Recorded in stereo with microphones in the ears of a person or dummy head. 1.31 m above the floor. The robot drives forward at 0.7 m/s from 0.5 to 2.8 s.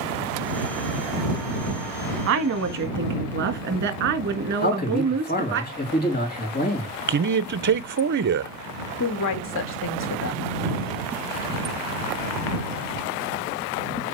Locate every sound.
2.3 s a woman speaking: 75° right (ahead or behind), 1.7 m; by 5.6 s 60° right (ahead or behind), 1.9 m
4.6 s a man speaking: 40° left (ahead or behind), 3 m
7.1 s a man speaking: 60° right (ahead or behind), 0.7 m
9.0 s a woman speaking: 75° left (ahead or behind), 2.0 m